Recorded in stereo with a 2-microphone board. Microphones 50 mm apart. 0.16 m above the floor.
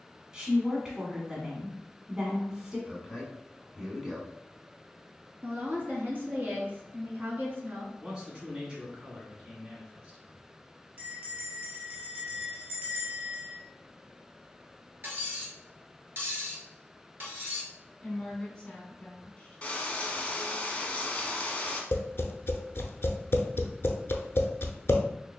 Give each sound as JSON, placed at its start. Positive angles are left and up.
{"t": 0.3, "sound": "a woman speaking", "side_deg": -15, "distance_m": 1.2}
{"t": 2.9, "sound": "a man speaking", "side_deg": -10, "distance_m": 1.1}
{"t": 5.4, "sound": "a woman speaking", "side_deg": -40, "distance_m": 1.5}
{"t": 8.0, "sound": "a man speaking", "side_deg": -20, "distance_m": 1.1}
{"t": 11.0, "sound": "a bell", "side_deg": -35, "distance_m": 1.5}
{"t": 15.0, "sound": "cutlery clinking", "side_deg": -50, "distance_m": 1.4}
{"t": 18.0, "sound": "a woman speaking", "side_deg": 20, "distance_m": 1.2}
{"t": 19.6, "sound": "frying", "side_deg": 25, "distance_m": 0.8}
{"t": 21.9, "sound": "tapping", "side_deg": 55, "distance_m": 0.5}